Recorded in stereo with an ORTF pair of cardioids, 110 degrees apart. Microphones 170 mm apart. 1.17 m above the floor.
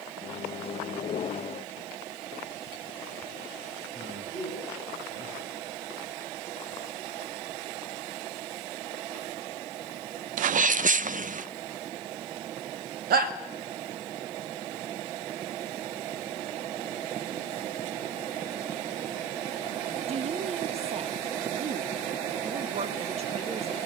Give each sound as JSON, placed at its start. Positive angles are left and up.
{"t": 0.2, "sound": "a microwave", "azimuth_deg": 35, "distance_m": 0.7}
{"t": 3.9, "sound": "a man speaking", "azimuth_deg": -65, "distance_m": 10.0}
{"t": 10.4, "sound": "a sneeze", "azimuth_deg": -50, "distance_m": 0.6}
{"t": 13.1, "sound": "a shout", "azimuth_deg": -60, "distance_m": 1.9}
{"t": 20.1, "sound": "a woman speaking", "azimuth_deg": -35, "distance_m": 1.1}